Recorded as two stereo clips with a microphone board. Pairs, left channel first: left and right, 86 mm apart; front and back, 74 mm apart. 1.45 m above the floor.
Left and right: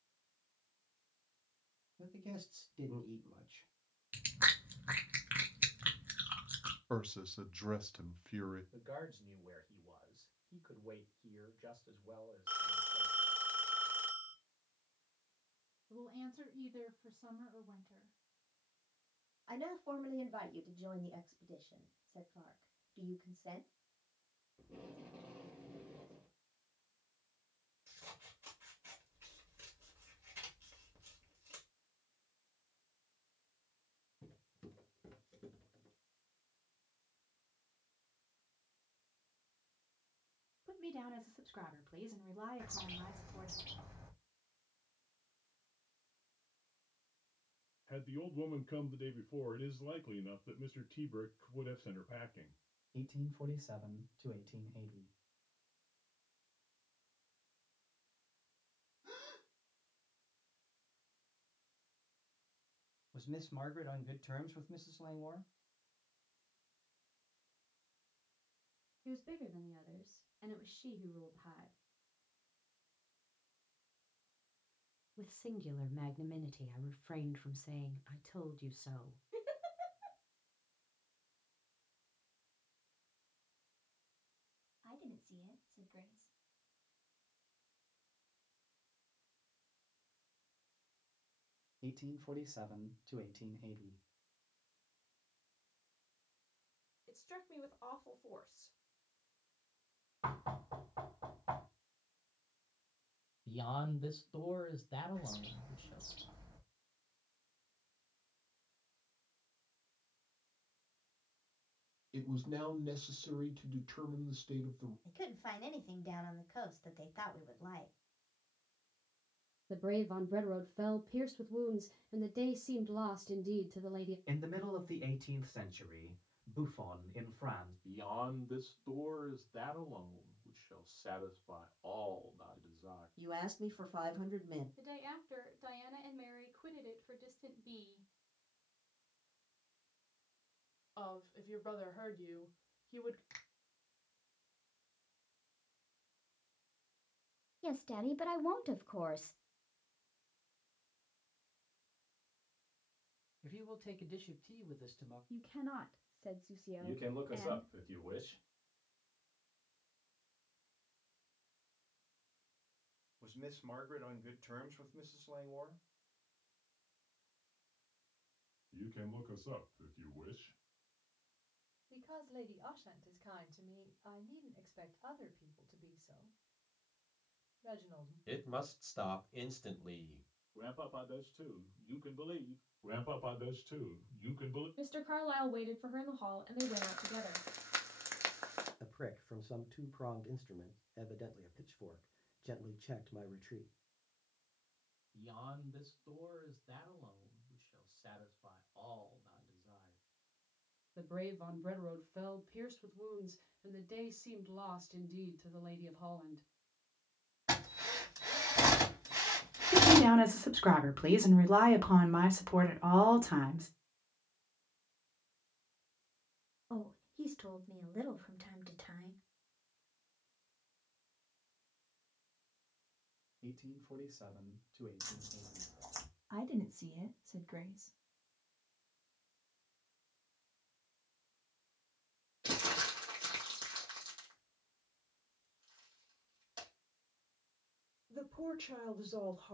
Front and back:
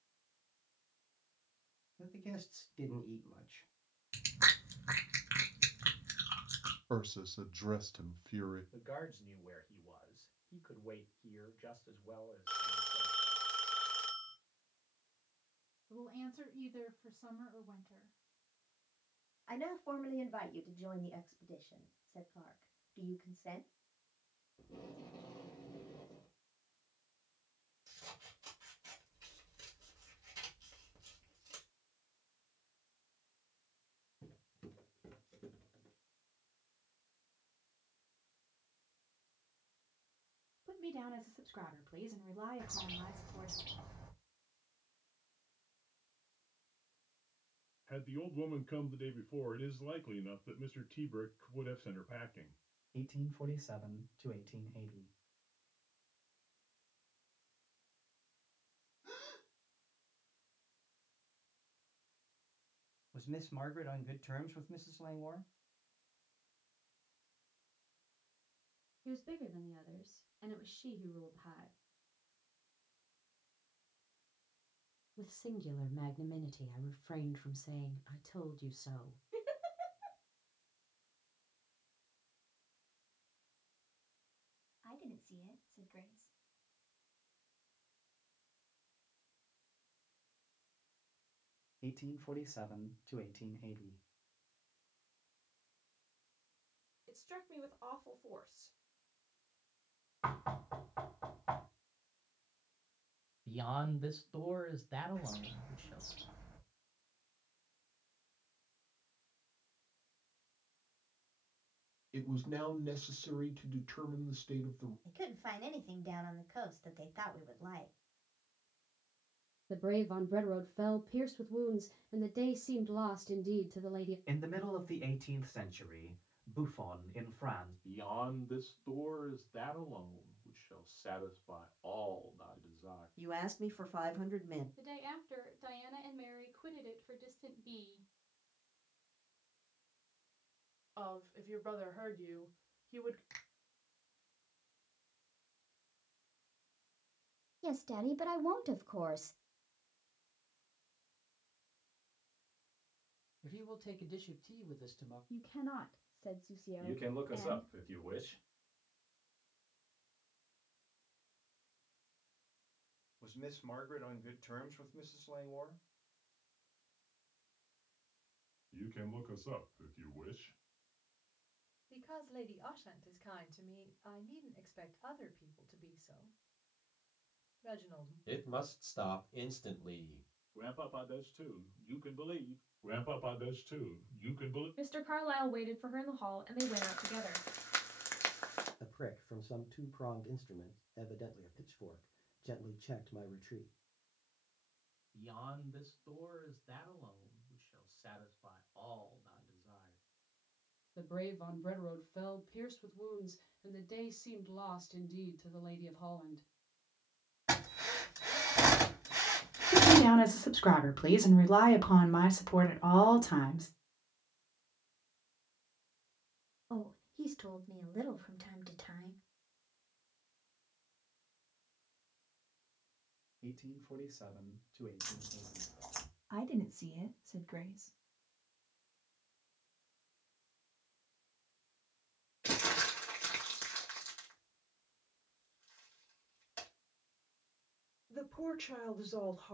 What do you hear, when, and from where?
2.0 s a man speaking: 75° right, 1.3 m
4.1 s chewing: 145° right, 0.6 m
6.9 s a man speaking: 170° right, 0.5 m
8.7 s a man speaking: 60° right, 1.4 m
12.5 s a phone ringing: 55° right, 0.5 m
15.9 s a woman speaking: 120° right, 1.0 m
19.5 s a woman speaking: 65° right, 1.7 m
24.6 s tape being pulled: 15° right, 1.1 m
27.9 s scissors: 150° right, 1.4 m
34.2 s footsteps: 25° left, 1.5 m; by 36.0 s 155° right, 1.4 m
40.7 s a woman speaking: 160° right, 1.0 m
42.6 s a bird: 150° right, 1.1 m
47.9 s a man speaking: 70° left, 0.6 m
52.9 s a man speaking: 110° right, 1.9 m
59.0 s a gasp: 65° right, 1.8 m
63.1 s a man speaking: 50° left, 0.7 m
69.0 s a woman speaking: 140° right, 1.6 m
75.2 s a woman speaking: 15° left, 0.6 m
79.3 s a giggle: 130° right, 1.5 m
84.8 s a woman speaking: 70° right, 2 m
91.8 s a man speaking: 55° right, 1.1 m
97.1 s a woman speaking: 145° left, 1.0 m
100.2 s knocking: 85° right, 2 m
103.5 s a man speaking: 105° left, 0.6 m
105.2 s a bird: 130° right, 1.6 m
112.1 s a man speaking: 115° right, 1.5 m
115.0 s a woman speaking: 140° left, 1.0 m
119.7 s a woman speaking: 140° right, 0.5 m
124.3 s a man speaking: 120° right, 2 m
127.8 s a man speaking: 70° right, 1.8 m
133.2 s a woman speaking: 120° right, 1.0 m
134.8 s a woman speaking: 140° right, 1.2 m
141.0 s a woman speaking: 130° left, 0.8 m
143.3 s a finger snap: 40° left, 0.9 m
147.6 s a woman speaking: 160° left, 0.5 m
153.4 s a man speaking: 15° left, 1.0 m
155.3 s a woman speaking: 10° right, 0.5 m
156.8 s a man speaking: 130° right, 2 m
163.2 s a man speaking: 35° right, 1.2 m
168.7 s a man speaking: 105° right, 1.7 m
171.9 s a woman speaking: 80° right, 2.0 m
178.3 s a man speaking: 5° left, 1.1 m
180.6 s a man speaking: 135° right, 1.7 m
182.8 s a man speaking: 120° right, 2 m
184.8 s a woman speaking: 110° right, 1.5 m
186.6 s frying: 45° right, 0.5 m
188.8 s a man speaking: 10° left, 0.6 m
195.1 s a man speaking: 120° right, 1.6 m
201.0 s a woman speaking: 25° right, 1.1 m
207.5 s a drill: 130° right, 2.5 m
209.7 s a woman speaking: 25° right, 1.0 m
216.7 s a woman speaking: 155° right, 1.1 m
223.4 s a man speaking: 135° right, 1.6 m
225.0 s tearing paper: 75° right, 0.8 m
226.3 s a woman speaking: 140° right, 0.7 m
232.4 s crumpling: 65° right, 1.6 m
238.1 s a woman speaking: 90° right, 1.9 m